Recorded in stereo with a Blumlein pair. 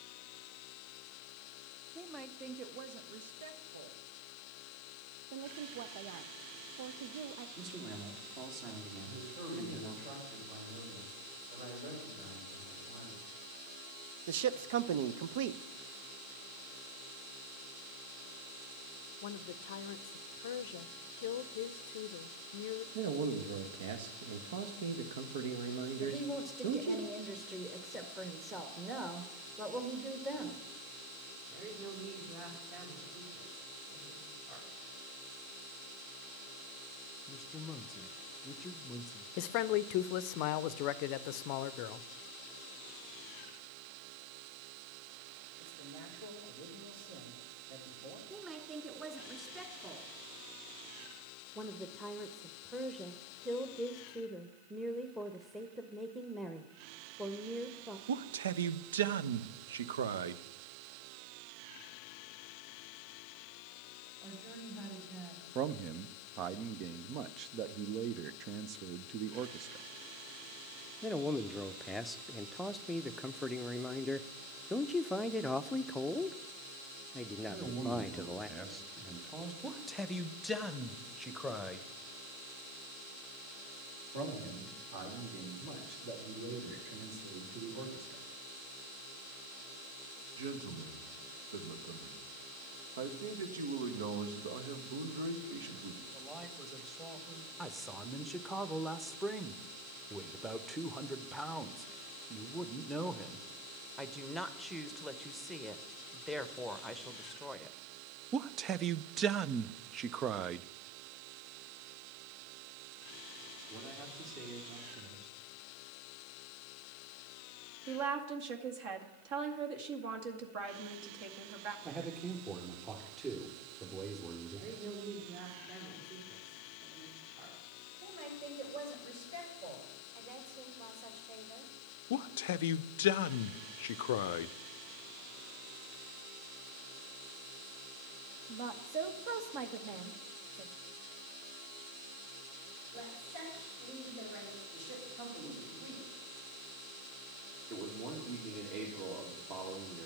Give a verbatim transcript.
They might think it wasn't respectful. Then listen to what they are. For to you, I... Mister Lamont falls silent again. His hurry is attracted by movement, but I recognize it as light. The ship's company complete. One of the tyrants of Persia killed his tutor near... Yeah, one broadcast. It caused me the comforting reminder... He won't stick to any industry except for himself now. What will he do then? There is no need to ask them to do this. Mister Munson. Richard Munson. His friendly, toothless smile was directed at the smaller girl. It's the natural, original sin that is born. He might think it wasn't respectful. One of the tyrants of Persia killed his tutor merely for the sake of making merry. For mere fun. What have you done? She cried. Our journey had his hand. From him, Haydn gained much that he later transferred to the orchestra. Then a woman drove past and tossed me the comforting reminder, "Don't you find it awfully cold?" I did not reply to the last. What have you done? She cried. From him, Haydn gained much that he later transferred to the orchestra. Gentlemen, said Montgomery, I think that you will acknowledge that I have been very patient with you. The life was a softened. I saw him in Chicago last spring. Weighed about two hundred pounds. You wouldn't know him. I do not choose to let you see it. Therefore, I shall destroy it. What have you done? She cried. What I have to say is not finished. He laughed and shook his head, telling her that she wanted to bribe him into taking her back. I had a camphor in my pocket, too. The blaze were using. There is no need to ask them to do this. They might think it wasn't respectful. I don't seem to want such favor. What have you done? She cried. Not so close, my good man. Let Seth lead the right ship company. It was one evening in April of the following year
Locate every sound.
1.9 s a woman speaking: 15° right, 0.9 m; by 4.0 s 75° right, 1.4 m
5.3 s a woman speaking: 50° right, 0.6 m
7.6 s a man speaking: 40° right, 3 m
9.0 s a man speaking: 65° right, 8 m
14.3 s a man speaking: 55° right, 0.7 m
19.2 s a woman speaking: 55° left, 0.6 m
22.9 s a man speaking: 60° right, 1.1 m
26.0 s a woman speaking: 15° right, 1.5 m
31.5 s a woman speaking: 45° right, 5.5 m
37.3 s a man speaking: 20° left, 0.8 m
39.4 s a man speaking: 45° left, 0.6 m
45.6 s a man speaking: 60° right, 4 m
48.3 s a woman speaking: 10° right, 2.5 m
51.5 s a woman speaking: 5° right, 1.2 m
58.1 s a man speaking: 65° right, 0.7 m
64.2 s a woman speaking: 30° right, 5.5 m
65.5 s a man speaking: 35° right, 0.7 m
71.0 s a man speaking: 5° left, 0.7 m
77.5 s a man speaking: 15° right, 2 m
79.6 s a man speaking: 5° left, 1.1 m
84.1 s a man speaking: 55° right, 4 m
90.4 s a man speaking: 65° right, 1.7 m
96.1 s a man speaking: 15° right, 2 m
97.6 s a man speaking: 5° right, 1.1 m
104.0 s a woman speaking: straight ahead, 1.1 m
108.3 s a man speaking: 30° right, 0.5 m
113.7 s a man speaking: 35° right, 2.5 m
117.9 s a woman speaking: 45° right, 2.0 m
121.8 s a man speaking: 15° right, 4.5 m
124.5 s a woman speaking: 45° right, 5 m
128.0 s a woman speaking: 60° right, 7.5 m
130.1 s a woman speaking: 65° right, 4 m
132.1 s a man speaking: 55° left, 0.5 m
138.5 s a woman speaking: 45° right, 1.6 m
142.9 s a woman speaking: 65° right, 6.5 m
144.7 s a man speaking: 70° right, 8 m
147.7 s a man speaking: 40° right, 2.5 m